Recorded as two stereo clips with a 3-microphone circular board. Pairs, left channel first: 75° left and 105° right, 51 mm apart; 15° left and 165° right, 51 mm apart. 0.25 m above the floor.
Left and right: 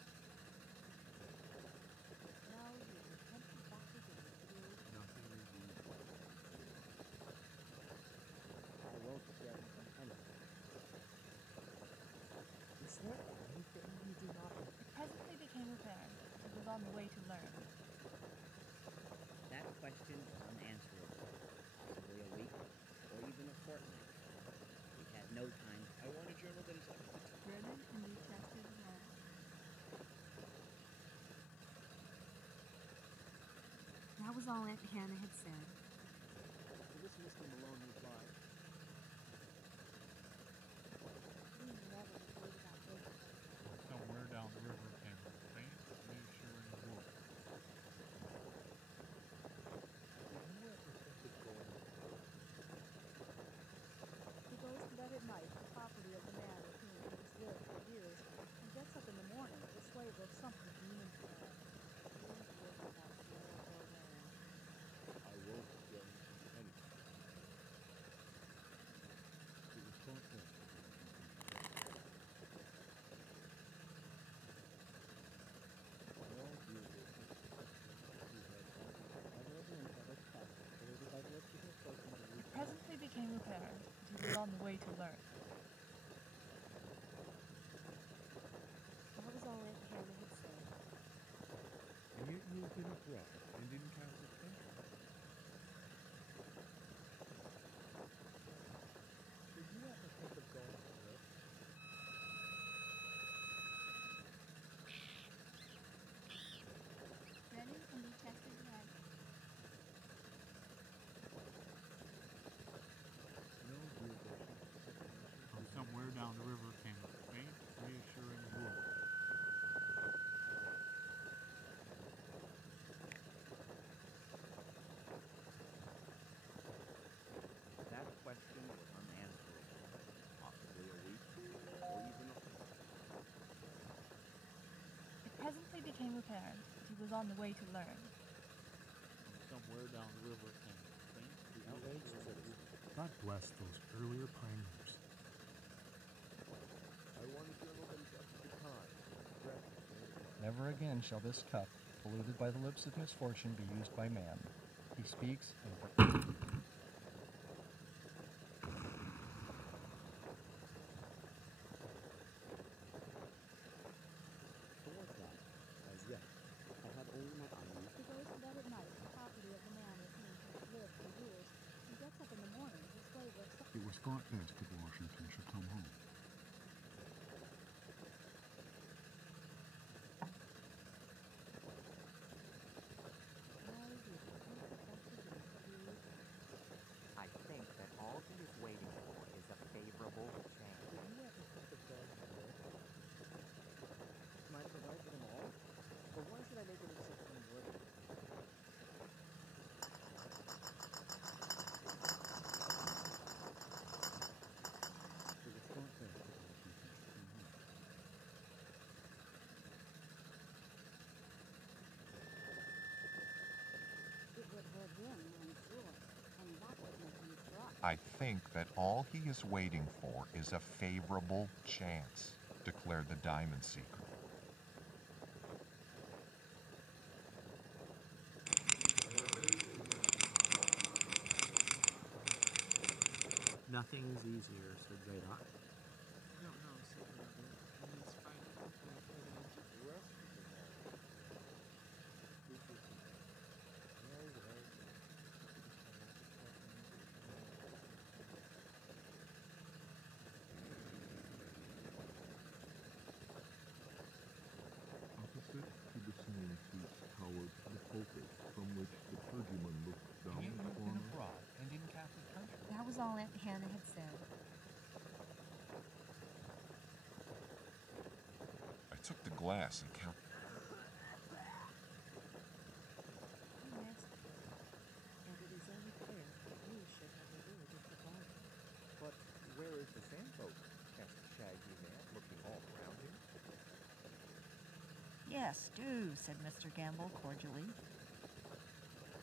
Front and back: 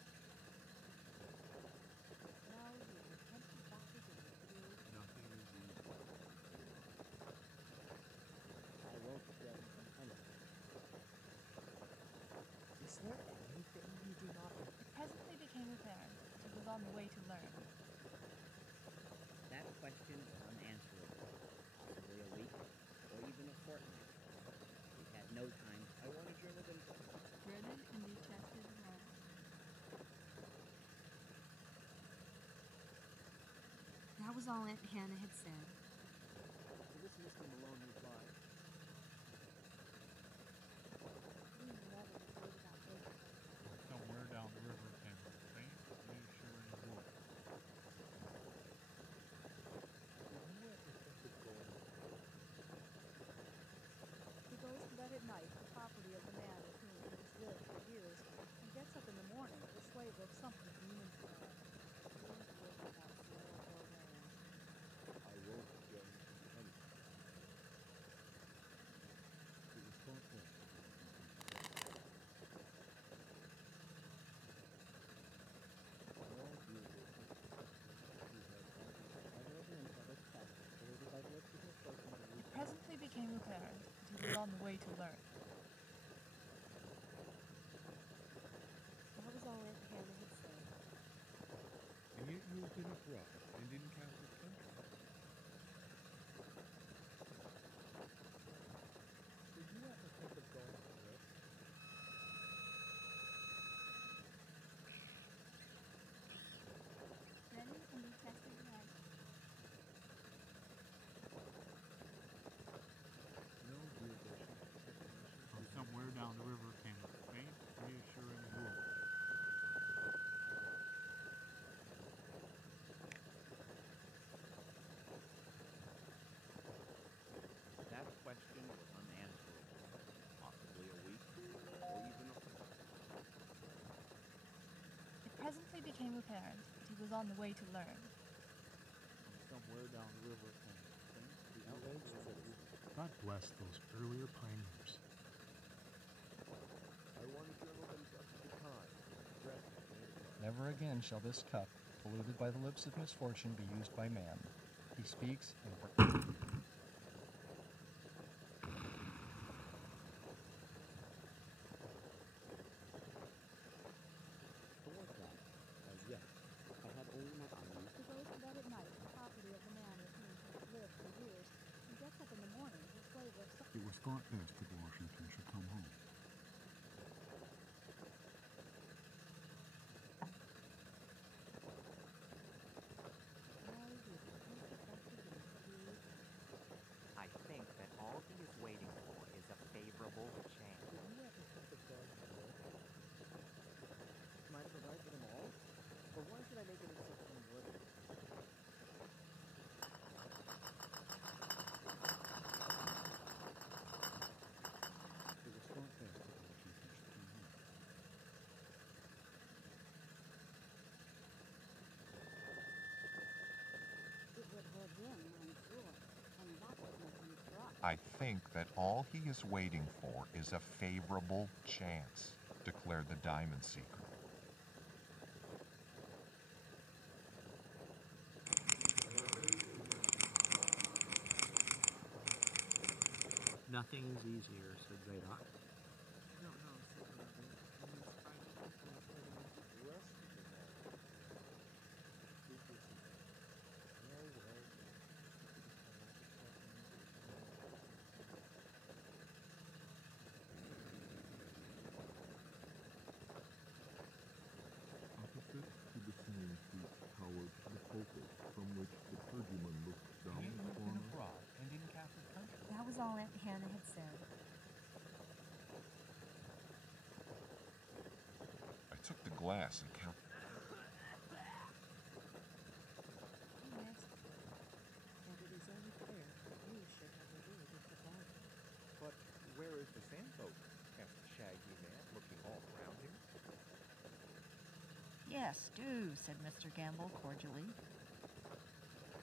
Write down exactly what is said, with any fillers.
Now we will attempt to back again through. Nothing revealed. I wrote together some hello. Is there anything you do not know? It presently became apparent that it was on the way to learn. That question is unanswerable. Possibly a week, or even a fortnight. We had no time. I want a journal that is Brennan and the chapter one. That was all Aunt Hannah had said. To this Mister Malone replied, We never heard about this. Somewhere down the river came a faint, reassuring whoop. He goes to bed at night, the property of the man with whom he has lived for years, and gets up in the morning, the slave of something human to him. I woke again and it was thoughtful. All beautiful It presently became apparent that he was on the way to learn. That was all Aunt Hannah had said. And yet you have been abroad and in Catholic country. Did you ever think of going to work? Brennan and the Chester Head. No, dear Bishop. From somewhere down the river came a faint, reassuring whoop. That question was unanswerable. Possibly a week, or even a fortnight. It presently became apparent that he was on the way to learn. From somewhere down the river came a faint, the outraged citizen. God bless those earlier pioneers. I want a journal that is up to the time. Never again shall this cup, polluted by the lips of misfortune, be used by man. He speaks and... It was thought best that Washington should come home. I think that all he is waiting for is a favorable chance. Might I provide for them all? Or why should I make an exception in work? I think that all he is waiting for is a favorable chance, declared the Diamond Seeker. Nothing's easier, said Radok. I don't know, said Robin. In spite of the rest of the night, opposite to the singing seat towered the pulpit from which the clergyman looked down upon us. Abroad and in Catholic country. That was all Aunt Hannah had said. I took the glass and counted. You missed it. And it is only fair that you should have a word with the Bible. But where is the sandboat? Asked the Shaggy Man, looking all around him. Yes, do, said Mister Gamble cordially.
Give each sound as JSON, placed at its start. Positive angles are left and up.
{"t": 2.5, "sound": "a woman speaking", "azimuth_deg": 50}
{"t": 4.9, "sound": "a man speaking", "azimuth_deg": 95}
{"t": 8.8, "sound": "a man speaking", "azimuth_deg": 180}
{"t": 12.8, "sound": "a man speaking", "azimuth_deg": 110}
{"t": 14.8, "sound": "a woman speaking", "azimuth_deg": -115}
{"t": 19.5, "sound": "a man speaking", "azimuth_deg": 135}
{"t": 26.0, "sound": "a man speaking", "azimuth_deg": 165}
{"t": 27.4, "sound": "a woman speaking", "azimuth_deg": -95}
{"t": 34.2, "sound": "a woman speaking", "azimuth_deg": 105}
{"t": 36.9, "sound": "a man speaking", "azimuth_deg": 45}
{"t": 41.5, "sound": "a woman speaking", "azimuth_deg": -165}
{"t": 43.6, "sound": "a man speaking", "azimuth_deg": -150}
{"t": 50.3, "sound": "a man speaking", "azimuth_deg": 155}
{"t": 54.5, "sound": "a woman speaking", "azimuth_deg": 105}
{"t": 60.6, "sound": "a woman speaking", "azimuth_deg": 60}
{"t": 65.2, "sound": "a man speaking", "azimuth_deg": 165}
{"t": 69.8, "sound": "a man speaking", "azimuth_deg": -160}
{"t": 71.4, "sound": "a pop", "azimuth_deg": 100}
{"t": 76.3, "sound": "a man speaking", "azimuth_deg": -175}
{"t": 79.3, "sound": "a man speaking", "azimuth_deg": 125}
{"t": 82.4, "sound": "a woman speaking", "azimuth_deg": -100}
{"t": 84.2, "sound": "tape being pulled", "azimuth_deg": 55}
{"t": 89.2, "sound": "a woman speaking", "azimuth_deg": -135}
{"t": 92.2, "sound": "a man speaking", "azimuth_deg": 105}
{"t": 99.5, "sound": "a man speaking", "azimuth_deg": 165}
{"t": 101.8, "sound": "a violin", "azimuth_deg": -155}
{"t": 104.9, "sound": "a bird", "azimuth_deg": 170}
{"t": 107.5, "sound": "a woman speaking", "azimuth_deg": 0}
{"t": 113.6, "sound": "a man speaking", "azimuth_deg": 115}
{"t": 115.5, "sound": "a man speaking", "azimuth_deg": -135}
{"t": 118.4, "sound": "a flute", "azimuth_deg": -115}
{"t": 123.1, "sound": "a finger snap", "azimuth_deg": 115}
{"t": 127.9, "sound": "a man speaking", "azimuth_deg": 115}
{"t": 131.4, "sound": "a ringtone", "azimuth_deg": -40}
{"t": 135.2, "sound": "a woman speaking", "azimuth_deg": 90}
{"t": 139.3, "sound": "a man speaking", "azimuth_deg": 175}
{"t": 141.5, "sound": "a man speaking", "azimuth_deg": 50}
{"t": 142.9, "sound": "a man speaking", "azimuth_deg": -105}
{"t": 147.2, "sound": "a man speaking", "azimuth_deg": 110}
{"t": 150.4, "sound": "a man speaking", "azimuth_deg": -120}
{"t": 156.0, "sound": "a door slam", "azimuth_deg": -145}
{"t": 158.6, "sound": "an explosion", "azimuth_deg": 70}
{"t": 164.8, "sound": "a man speaking", "azimuth_deg": 65}
{"t": 168.0, "sound": "a woman speaking", "azimuth_deg": 95}
{"t": 173.7, "sound": "a man speaking", "azimuth_deg": -150}
{"t": 180.2, "sound": "knocking", "azimuth_deg": -40}
{"t": 183.6, "sound": "a woman speaking", "azimuth_deg": 65}
{"t": 187.2, "sound": "a man speaking", "azimuth_deg": 95}
{"t": 190.9, "sound": "a man speaking", "azimuth_deg": -165}
{"t": 194.5, "sound": "a man speaking", "azimuth_deg": 60}
{"t": 199.8, "sound": "a rattle", "azimuth_deg": 70}
{"t": 205.4, "sound": "a man speaking", "azimuth_deg": 95}
{"t": 212.1, "sound": "a flute", "azimuth_deg": -120}
{"t": 214.4, "sound": "a woman speaking", "azimuth_deg": 60}
{"t": 217.8, "sound": "a man speaking", "azimuth_deg": 45}
{"t": 228.5, "sound": "a bell", "azimuth_deg": 175}
{"t": 233.7, "sound": "a man speaking", "azimuth_deg": 65}
{"t": 236.3, "sound": "a woman speaking", "azimuth_deg": 165}
{"t": 239.7, "sound": "a man speaking", "azimuth_deg": -170}
{"t": 244.0, "sound": "a man speaking", "azimuth_deg": -140}
{"t": 250.5, "sound": "an explosion", "azimuth_deg": 30}
{"t": 255.2, "sound": "a man speaking", "azimuth_deg": -175}
{"t": 260.3, "sound": "a man speaking", "azimuth_deg": -10}
{"t": 262.7, "sound": "a woman speaking", "azimuth_deg": -165}
{"t": 268.9, "sound": "a man speaking", "azimuth_deg": 170}
{"t": 270.2, "sound": "a cough", "azimuth_deg": 90}
{"t": 273.6, "sound": "a woman speaking", "azimuth_deg": 45}
{"t": 279.0, "sound": "a man speaking", "azimuth_deg": 90}
{"t": 285.3, "sound": "a woman speaking", "azimuth_deg": -125}